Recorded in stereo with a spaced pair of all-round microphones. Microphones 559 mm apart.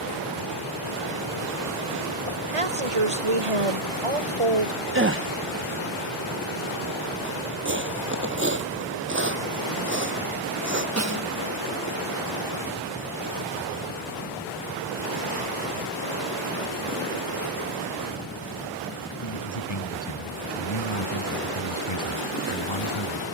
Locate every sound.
2.3 s a woman speaking: 85° right
4.9 s a gasp: 25° right (ahead or behind)
7.7 s footsteps: 20° right (ahead or behind)
11.0 s a snare drum: 30° right (ahead or behind)
19.2 s a man speaking: 60° left (ahead or behind)